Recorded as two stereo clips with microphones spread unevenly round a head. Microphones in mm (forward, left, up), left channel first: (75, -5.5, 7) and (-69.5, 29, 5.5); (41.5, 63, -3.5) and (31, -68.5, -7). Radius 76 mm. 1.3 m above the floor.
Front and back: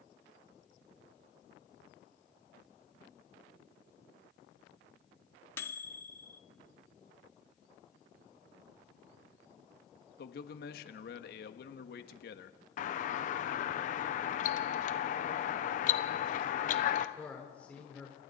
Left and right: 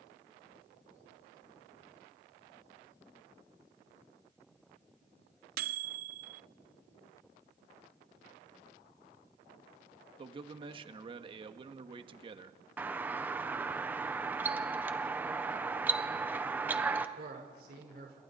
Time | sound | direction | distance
5.6 | a microwave | 90° right | 0.5 m
10.2 | a man speaking | 45° right | 1.4 m
12.8 | a doorbell | 25° right | 1.1 m
17.2 | a man speaking | 95° right | 5 m